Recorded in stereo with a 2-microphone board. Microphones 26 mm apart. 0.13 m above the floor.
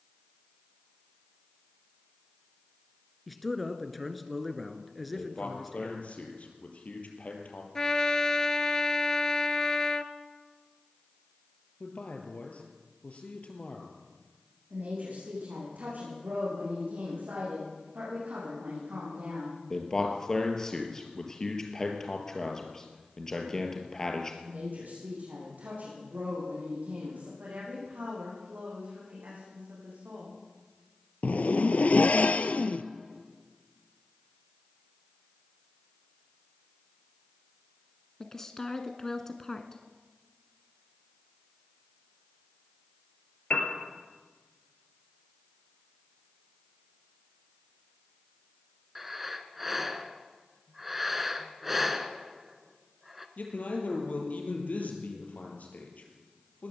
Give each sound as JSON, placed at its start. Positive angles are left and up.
{"t": 3.3, "sound": "a man speaking", "side_deg": 0, "distance_m": 1.4}
{"t": 5.2, "sound": "a man speaking", "side_deg": 50, "distance_m": 3.0}
{"t": 7.8, "sound": "a trumpet", "side_deg": 20, "distance_m": 0.6}
{"t": 11.8, "sound": "a man speaking", "side_deg": 55, "distance_m": 2.5}
{"t": 14.7, "sound": "a woman speaking", "side_deg": -75, "distance_m": 7.0}
{"t": 19.7, "sound": "a man speaking", "side_deg": 20, "distance_m": 2.5}
{"t": 24.4, "sound": "a woman speaking", "side_deg": -70, "distance_m": 6.5}
{"t": 27.4, "sound": "a woman speaking", "side_deg": -70, "distance_m": 6.5}
{"t": 31.2, "sound": "a zipper", "side_deg": 65, "distance_m": 0.5}
{"t": 38.2, "sound": "a woman speaking", "side_deg": 15, "distance_m": 1.1}
{"t": 43.5, "sound": "a piano", "side_deg": 50, "distance_m": 3.0}
{"t": 49.0, "sound": "breathing", "side_deg": -5, "distance_m": 1.1}
{"t": 53.4, "sound": "a man speaking", "side_deg": 65, "distance_m": 4.0}